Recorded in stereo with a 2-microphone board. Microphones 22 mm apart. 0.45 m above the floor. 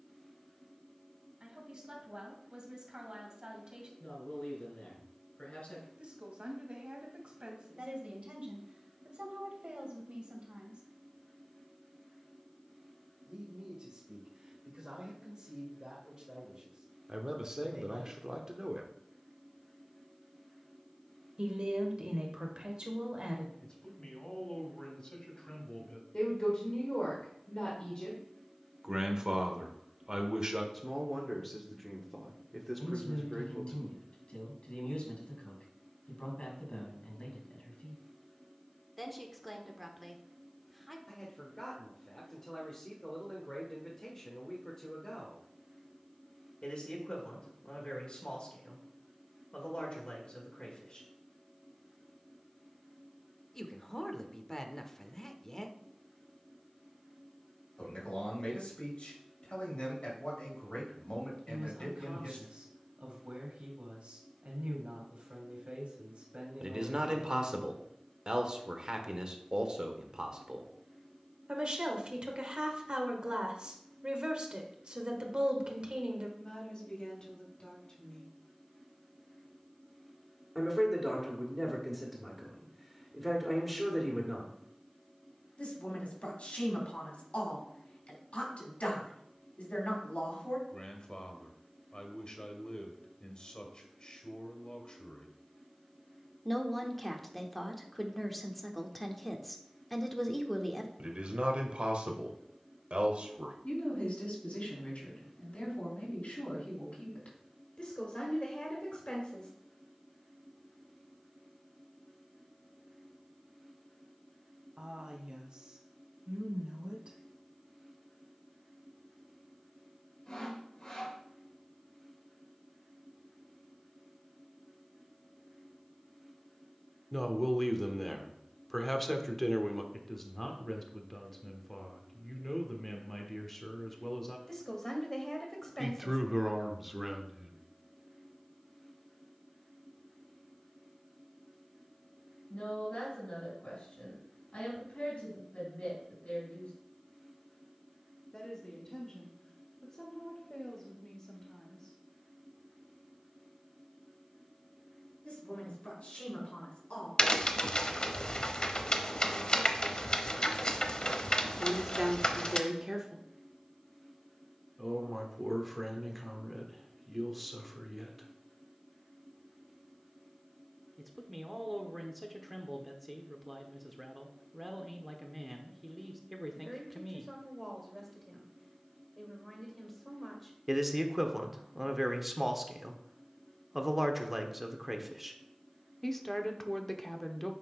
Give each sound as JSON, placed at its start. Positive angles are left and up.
{"t": 1.4, "sound": "a woman speaking", "side_deg": -40, "distance_m": 2.5}
{"t": 4.0, "sound": "a man speaking", "side_deg": 80, "distance_m": 5.0}
{"t": 6.0, "sound": "a woman speaking", "side_deg": -60, "distance_m": 2.0}
{"t": 7.8, "sound": "a woman speaking", "side_deg": -65, "distance_m": 2.0}
{"t": 13.2, "sound": "a man speaking", "side_deg": -35, "distance_m": 1.9}
{"t": 17.1, "sound": "a man speaking", "side_deg": -25, "distance_m": 0.8}
{"t": 21.4, "sound": "a woman speaking", "side_deg": -45, "distance_m": 1.7}
{"t": 23.6, "sound": "a man speaking", "side_deg": 40, "distance_m": 3.0}
{"t": 26.1, "sound": "a woman speaking", "side_deg": 45, "distance_m": 1.7}
{"t": 28.8, "sound": "a man speaking", "side_deg": -30, "distance_m": 1.4}
{"t": 30.7, "sound": "a man speaking", "side_deg": 5, "distance_m": 1.1}
{"t": 32.8, "sound": "a man speaking", "side_deg": 55, "distance_m": 2.5}
{"t": 39.0, "sound": "a woman speaking", "side_deg": 5, "distance_m": 1.2}
{"t": 41.1, "sound": "a man speaking", "side_deg": 25, "distance_m": 1.1}
{"t": 46.6, "sound": "a man speaking", "side_deg": 50, "distance_m": 1.9}
{"t": 53.5, "sound": "a man speaking", "side_deg": 20, "distance_m": 0.9}
{"t": 57.8, "sound": "a man speaking", "side_deg": 60, "distance_m": 3.0}
{"t": 61.5, "sound": "a man speaking", "side_deg": -70, "distance_m": 2.5}
{"t": 66.6, "sound": "a man speaking", "side_deg": -35, "distance_m": 1.2}
{"t": 71.5, "sound": "a woman speaking", "side_deg": -45, "distance_m": 1.6}
{"t": 76.4, "sound": "a woman speaking", "side_deg": 40, "distance_m": 3.0}
{"t": 80.5, "sound": "a man speaking", "side_deg": 0, "distance_m": 1.7}
{"t": 85.6, "sound": "a woman speaking", "side_deg": 75, "distance_m": 3.0}
{"t": 90.7, "sound": "a man speaking", "side_deg": 40, "distance_m": 1.6}
{"t": 96.5, "sound": "a woman speaking", "side_deg": 5, "distance_m": 0.9}
{"t": 101.0, "sound": "a man speaking", "side_deg": -60, "distance_m": 1.4}
{"t": 103.6, "sound": "a woman speaking", "side_deg": 70, "distance_m": 4.0}
{"t": 107.8, "sound": "a woman speaking", "side_deg": 50, "distance_m": 2.0}
{"t": 114.8, "sound": "a woman speaking", "side_deg": -50, "distance_m": 2.0}
{"t": 120.3, "sound": "sawing", "side_deg": 35, "distance_m": 1.9}
{"t": 127.1, "sound": "a man speaking", "side_deg": 10, "distance_m": 0.9}
{"t": 129.9, "sound": "a man speaking", "side_deg": 10, "distance_m": 1.0}
{"t": 134.5, "sound": "a woman speaking", "side_deg": 20, "distance_m": 1.9}
{"t": 135.8, "sound": "a man speaking", "side_deg": -5, "distance_m": 0.9}
{"t": 142.5, "sound": "a woman speaking", "side_deg": 65, "distance_m": 3.5}
{"t": 148.3, "sound": "a woman speaking", "side_deg": 30, "distance_m": 1.4}
{"t": 155.2, "sound": "a woman speaking", "side_deg": 75, "distance_m": 4.5}
{"t": 157.2, "sound": "a crack", "side_deg": 40, "distance_m": 0.7}
{"t": 161.6, "sound": "a woman speaking", "side_deg": -20, "distance_m": 0.8}
{"t": 164.8, "sound": "a man speaking", "side_deg": 0, "distance_m": 1.4}
{"t": 171.0, "sound": "a man speaking", "side_deg": 5, "distance_m": 0.8}
{"t": 176.5, "sound": "a woman speaking", "side_deg": 0, "distance_m": 2.0}
{"t": 180.7, "sound": "a man speaking", "side_deg": -5, "distance_m": 0.8}
{"t": 186.0, "sound": "a woman speaking", "side_deg": 15, "distance_m": 0.7}